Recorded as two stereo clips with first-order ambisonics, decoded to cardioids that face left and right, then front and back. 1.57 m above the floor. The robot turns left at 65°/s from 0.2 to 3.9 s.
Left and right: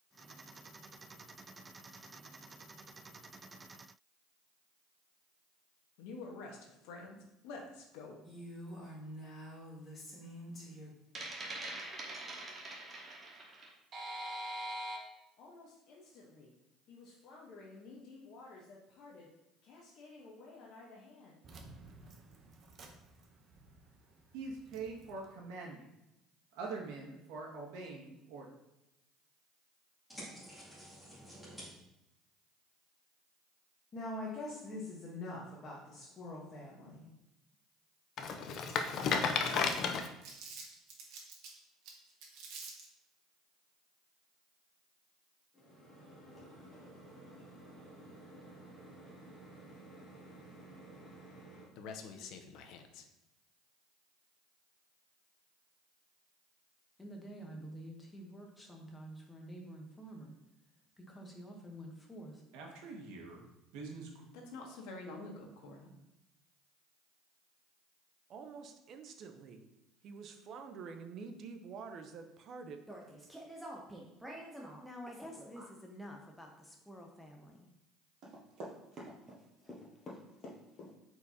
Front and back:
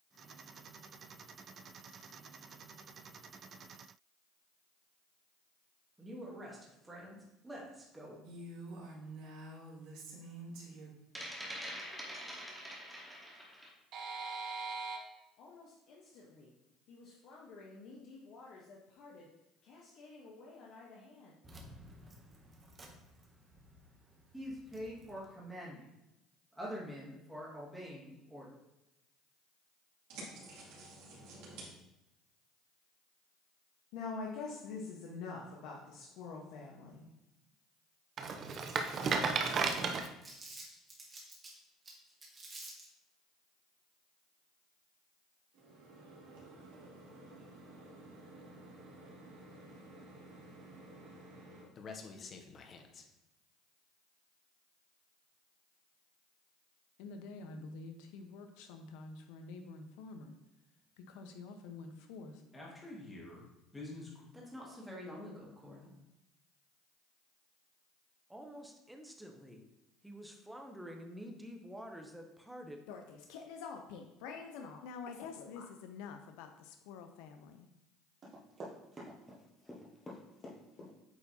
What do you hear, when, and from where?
6.0 s a woman speaking: 100° left, 1.1 m
8.2 s a woman speaking: 155° left, 2 m
11.2 s a rattle: 110° right, 1.1 m
13.9 s a buzzer: 150° right, 0.9 m
15.4 s a woman speaking: 45° left, 1.0 m
21.4 s keys jangling: 125° right, 0.7 m
24.3 s a man speaking: 90° right, 1.7 m
30.1 s a bird: 175° left, 2.5 m
33.9 s a woman speaking: 25° left, 1.2 m
38.2 s a rattle: 130° left, 0.5 m
40.2 s crumpling: 110° right, 1.5 m
45.5 s a microwave: 170° left, 2 m
51.8 s a man speaking: 65° left, 0.7 m
57.0 s a woman speaking: 10° left, 1.0 m
62.5 s a man speaking: 80° right, 1.6 m
64.3 s a woman speaking: 95° left, 1.4 m
68.3 s a woman speaking: 100° right, 0.6 m
72.9 s a woman speaking: straight ahead, 0.7 m
74.8 s a woman speaking: 5° left, 0.5 m
78.2 s running footsteps: 130° right, 2.5 m; by 80.9 s 55° left, 2.5 m